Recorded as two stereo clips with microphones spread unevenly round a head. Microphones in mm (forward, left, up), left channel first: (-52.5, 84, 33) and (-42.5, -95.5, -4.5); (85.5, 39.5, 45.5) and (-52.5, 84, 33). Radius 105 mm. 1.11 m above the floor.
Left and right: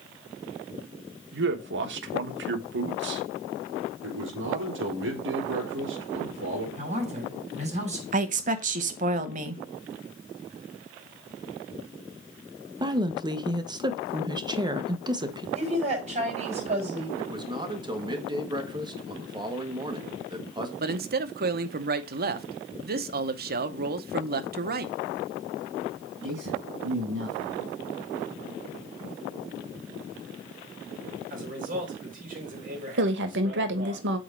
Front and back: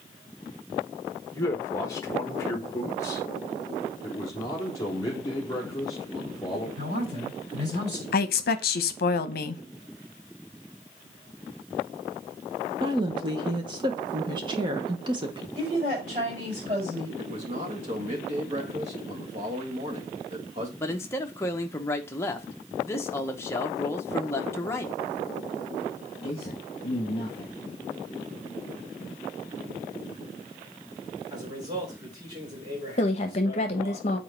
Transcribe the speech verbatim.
You have lost one of your boots. It was not until midday breakfast on the following. Now, Arthur, Miss House. I expect she spoiled me. Violently, he had slipped from his chair and disappeared. Give you that Chinese puzzle. It was not until midday breakfast on the following morning that the puzzle. But instead of coiling from right to left, this olive shell rolls from left to right. Lisa, you nothing. As a result of the teachings of Abraham, Billy had been dreading this moment.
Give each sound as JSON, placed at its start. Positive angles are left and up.
{"t": 1.3, "sound": "a man speaking", "azimuth_deg": -90, "distance_m": 1.1}
{"t": 4.0, "sound": "a man speaking", "azimuth_deg": -90, "distance_m": 3.5}
{"t": 6.8, "sound": "a man speaking", "azimuth_deg": -135, "distance_m": 5.5}
{"t": 8.1, "sound": "a woman speaking", "azimuth_deg": -40, "distance_m": 0.8}
{"t": 12.8, "sound": "a woman speaking", "azimuth_deg": -145, "distance_m": 1.0}
{"t": 15.6, "sound": "a woman speaking", "azimuth_deg": -135, "distance_m": 5.0}
{"t": 17.2, "sound": "a man speaking", "azimuth_deg": -150, "distance_m": 1.8}
{"t": 20.8, "sound": "a man speaking", "azimuth_deg": -95, "distance_m": 0.7}
{"t": 26.2, "sound": "a man speaking", "azimuth_deg": -75, "distance_m": 1.7}
{"t": 31.3, "sound": "a man speaking", "azimuth_deg": -130, "distance_m": 4.5}
{"t": 33.0, "sound": "a woman speaking", "azimuth_deg": -70, "distance_m": 1.1}